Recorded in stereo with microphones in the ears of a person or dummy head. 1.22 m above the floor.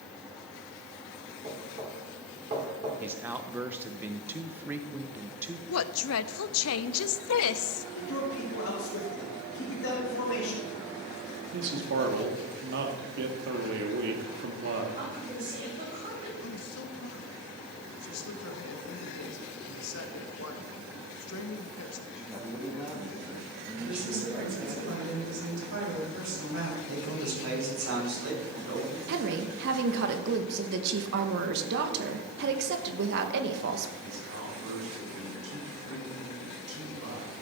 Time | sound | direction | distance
1.4 | knocking | 30° right (ahead or behind) | 3 m
3.0 | a man speaking | 10° right (ahead or behind) | 0.8 m
5.7 | a woman speaking | 80° left | 0.5 m
8.0 | a man speaking | 80° left | 3 m
11.5 | a man speaking | 60° right (ahead or behind) | 1.8 m
14.9 | a woman speaking | 40° right (ahead or behind) | 5.5 m
16.4 | a man speaking | 80° left | 1.5 m
22.1 | a man speaking | 5° right (ahead or behind) | 1.5 m
23.8 | a woman speaking | 75° right (ahead or behind) | 5.5 m
26.9 | a man speaking | 80° right | 4.5 m
29.1 | a woman speaking | 60° right (ahead or behind) | 1.2 m
34.0 | a man speaking | 75° right (ahead or behind) | 5 m